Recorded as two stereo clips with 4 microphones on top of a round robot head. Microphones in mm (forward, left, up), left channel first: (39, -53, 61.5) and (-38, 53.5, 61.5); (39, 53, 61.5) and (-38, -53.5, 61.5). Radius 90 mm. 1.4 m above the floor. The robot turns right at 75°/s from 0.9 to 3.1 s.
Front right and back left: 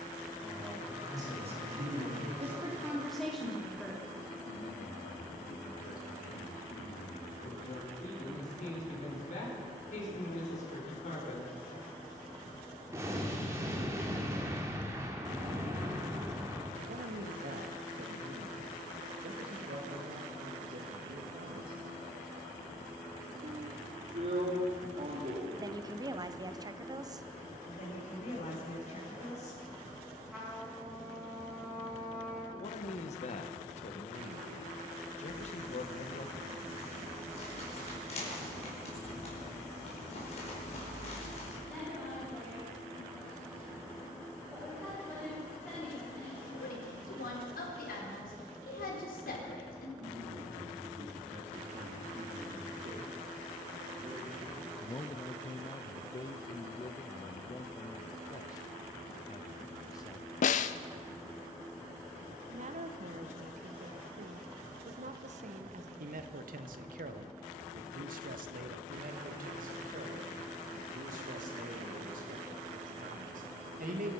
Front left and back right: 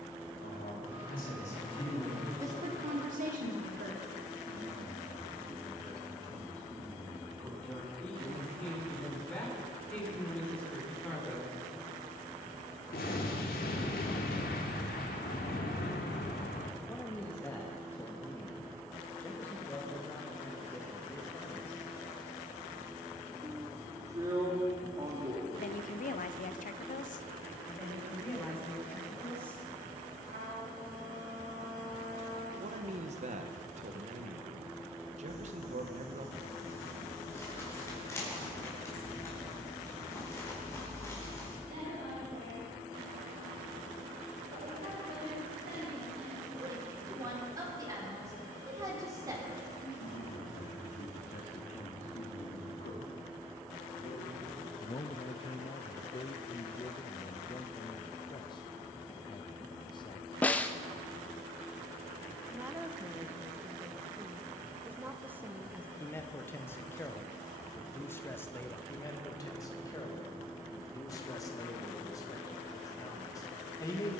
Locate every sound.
0.4 s a man speaking: 40° left, 4 m; by 2.3 s 145° left, 4 m
2.4 s a woman speaking: 165° left, 3 m; by 4.0 s 145° right, 3 m
4.5 s a man speaking: 65° right, 3 m
7.6 s a man speaking: 25° right, 6 m
12.9 s an explosion: 60° left, 1.5 m
16.8 s a man speaking: 130° left, 1.7 m
23.4 s a drill: 170° left, 2.5 m
25.5 s a woman speaking: 65° left, 0.9 m
27.6 s a woman speaking: 20° right, 6.5 m
30.3 s a trumpet: 155° right, 6 m
32.5 s a man speaking: 90° right, 1.1 m
35.3 s crumpling: 15° right, 4.5 m
41.7 s a woman speaking: 150° right, 7 m
46.5 s a woman speaking: 60° right, 4 m
50.0 s a man speaking: 75° left, 2.5 m
54.8 s a man speaking: 5° left, 0.6 m
60.4 s a snare drum: 25° right, 0.6 m
62.5 s a woman speaking: 160° left, 0.9 m
66.0 s a man speaking: 125° left, 1.0 m
68.9 s a man speaking: 120° left, 2.5 m